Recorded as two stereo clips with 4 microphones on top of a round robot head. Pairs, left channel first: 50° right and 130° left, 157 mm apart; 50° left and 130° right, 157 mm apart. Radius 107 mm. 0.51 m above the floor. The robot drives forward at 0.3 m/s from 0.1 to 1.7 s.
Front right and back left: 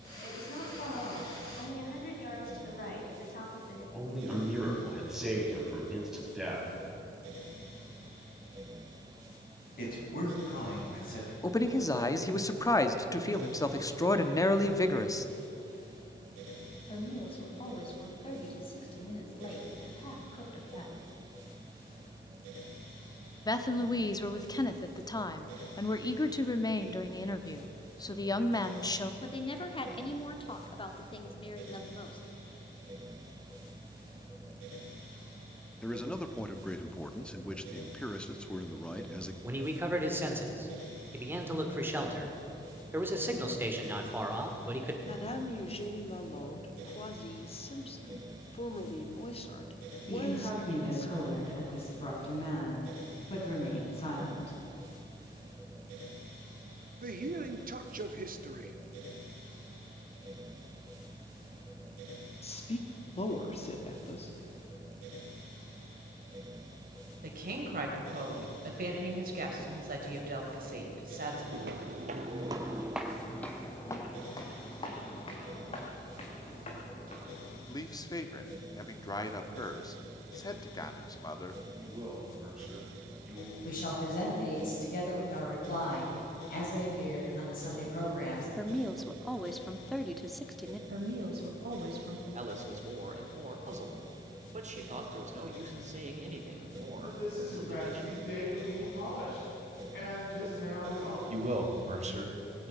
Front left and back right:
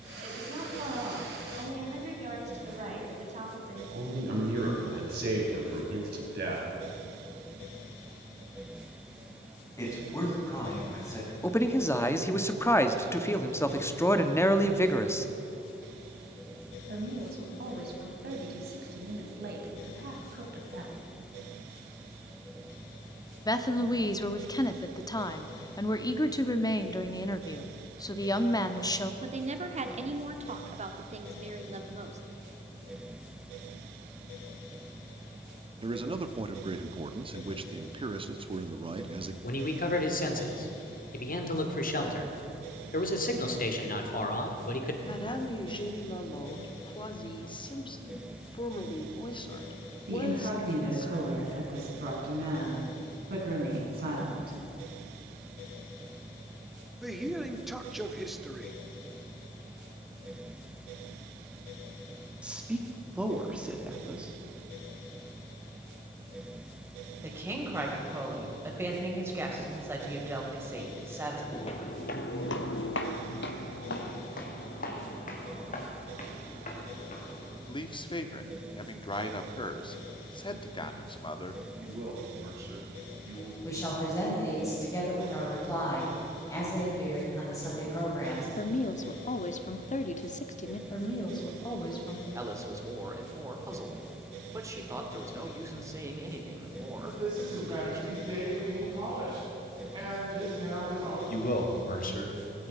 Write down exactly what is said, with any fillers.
It was not far off, only a hundred yards to the right at the top of the hill. Only a miracle had saved her from instant death. It's worth trying, I said. Opening his eyes, he was surprised to feel himself extraordinarily vigorous. Her meals were always from thirty to sixty minutes late, half cooked or fattened. Beth and Louise were with Kenneth at the time, and were eager to remain during the interview, so the young man was shown. But they never had any more talk about the things Mary loved most. There is another point of great importance in which the empiricists were in the right as a... When he recovered his senses, he began to look for shelter. There was a signal station not far off, but he could... Madame Eugénie Marmont, Croisy Simpson, formerly Boissard. The instructing escort at this abrupt man, but remained silent. The healing touch of history. Speak lower, said Athos. The king, cried Foucault, abandoning his guests in his idea of delicacy, savagely. Leif's favorite, having dried up hers, said to Goner's mother, "We shall present these together with our reply, as they appeared on the Sunday programs." Her meals were always from thirty to sixty minutes. Her meals were always from... Alice was more and more puzzled, but she thought there was no use in saying anything more. This is a strategy they will polish, and it is now... You will, Mercer.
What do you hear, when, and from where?
0.2 s a woman speaking: 80° right, 4.5 m; by 3.8 s 85° right, 4.5 m
3.9 s a man speaking: 145° right, 5 m
9.8 s a man speaking: 20° right, 5.5 m
11.4 s a man speaking: 5° right, 1.0 m
16.9 s a woman speaking: 105° right, 3.5 m
23.4 s a woman speaking: straight ahead, 1.0 m
29.2 s a woman speaking: 100° right, 1.3 m
35.8 s a man speaking: 130° right, 1.0 m
39.4 s a man speaking: 55° left, 2 m
45.0 s a woman speaking: 5° right, 1.5 m
50.1 s a woman speaking: 105° right, 5 m
57.0 s a man speaking: 140° left, 1.1 m
62.4 s a woman speaking: 50° right, 1.5 m
67.2 s a woman speaking: 155° left, 3.5 m
71.5 s footsteps: 110° left, 0.9 m; by 77.6 s straight ahead, 3.5 m
77.7 s a man speaking: 5° left, 1.3 m
81.8 s a man speaking: 145° right, 3 m
83.6 s a woman speaking: 20° right, 4 m
88.6 s a woman speaking: 40° left, 1.1 m
90.9 s a woman speaking: 115° left, 3.5 m
92.3 s a man speaking: 160° left, 2.5 m
97.0 s a man speaking: 65° right, 5.5 m
101.3 s a man speaking: 80° left, 2.5 m